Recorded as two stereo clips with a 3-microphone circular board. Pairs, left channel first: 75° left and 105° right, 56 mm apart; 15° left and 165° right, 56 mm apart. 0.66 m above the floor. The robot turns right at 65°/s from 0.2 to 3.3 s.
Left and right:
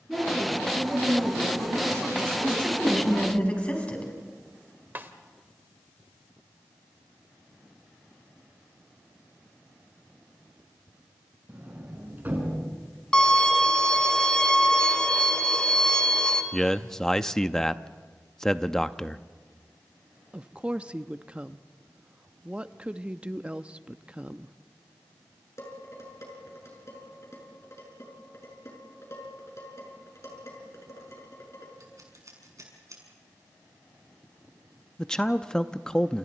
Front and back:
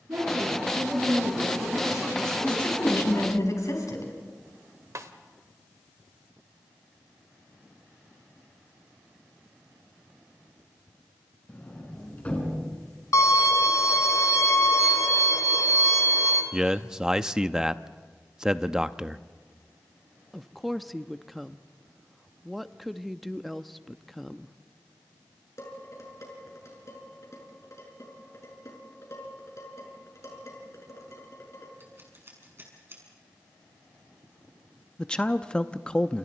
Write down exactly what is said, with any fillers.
Didn't know this existed. Yes, I see that, said the doctor. Of course he would come. What could he do else but come? The child felt the coldness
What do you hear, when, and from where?
0.1 s a woman speaking: 170° left, 7.5 m; by 3.4 s 10° left, 7.5 m
2.4 s a woman speaking: 50° right, 5.5 m; by 4.1 s 10° left, 5.5 m
5.0 s a snare drum: 155° right, 1.5 m
11.5 s a sliding door: 50° right, 4.5 m
13.1 s a violin: straight ahead, 2 m
16.5 s a man speaking: 140° left, 0.6 m
20.3 s a woman speaking: 75° right, 0.6 m
25.6 s dishes clattering: 40° left, 6.5 m
31.8 s scissors: 120° right, 6.5 m
35.0 s a man speaking: 35° left, 0.6 m